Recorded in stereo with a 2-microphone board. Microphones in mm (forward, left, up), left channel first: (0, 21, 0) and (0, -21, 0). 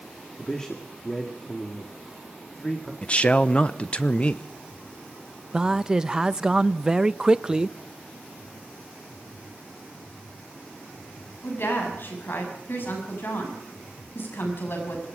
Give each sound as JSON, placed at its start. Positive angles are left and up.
{"t": 0.4, "sound": "a man speaking", "side_deg": 15, "distance_m": 2.5}
{"t": 3.0, "sound": "a man speaking", "side_deg": 30, "distance_m": 0.8}
{"t": 5.5, "sound": "a man speaking", "side_deg": -15, "distance_m": 0.6}
{"t": 11.4, "sound": "a woman speaking", "side_deg": 60, "distance_m": 7.0}